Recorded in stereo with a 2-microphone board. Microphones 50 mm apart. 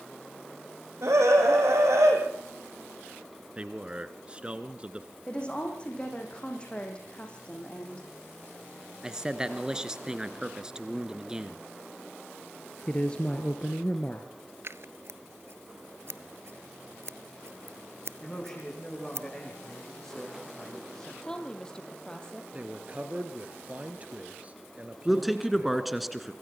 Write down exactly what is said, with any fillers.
They were stones of the... It is altogether contrary to custom, and... I said that malicious thing on purpose to wound him again. It is my opening remark. Emotion is no longer anything, so I Tell me, Mister Professor. They were covered with fine twigs and a... We'll take you to Barchester for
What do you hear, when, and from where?
1.0 s a scream: 75° right (ahead or behind), 6 m
3.5 s a man speaking: 25° right (ahead or behind), 1.4 m
5.3 s a woman speaking: 20° left (ahead or behind), 5.5 m
9.0 s a man speaking: 15° right (ahead or behind), 1.4 m
12.9 s a woman speaking: 20° left (ahead or behind), 1.9 m
14.6 s scissors: 55° right (ahead or behind), 0.7 m
18.2 s a man speaking: 5° left (ahead or behind), 7 m
21.2 s a woman speaking: 15° left (ahead or behind), 3 m
22.5 s a man speaking: 30° right (ahead or behind), 2 m
25.1 s a man speaking: centre (ahead or behind), 1.6 m